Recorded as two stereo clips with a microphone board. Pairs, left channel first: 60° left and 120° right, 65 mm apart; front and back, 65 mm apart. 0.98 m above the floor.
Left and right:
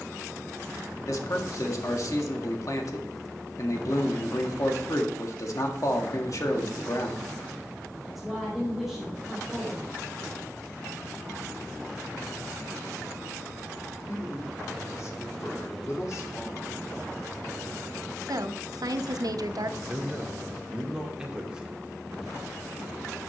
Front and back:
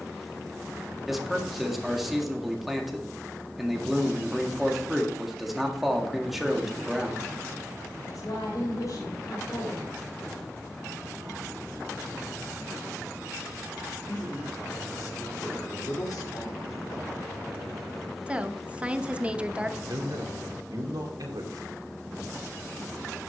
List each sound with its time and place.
1.1 s a man speaking: 90° left, 1.8 m
8.1 s a woman speaking: 35° right, 4.5 m
14.1 s a man speaking: 20° left, 2.5 m
18.3 s a woman speaking: 110° right, 0.8 m
19.9 s a man speaking: 160° left, 2 m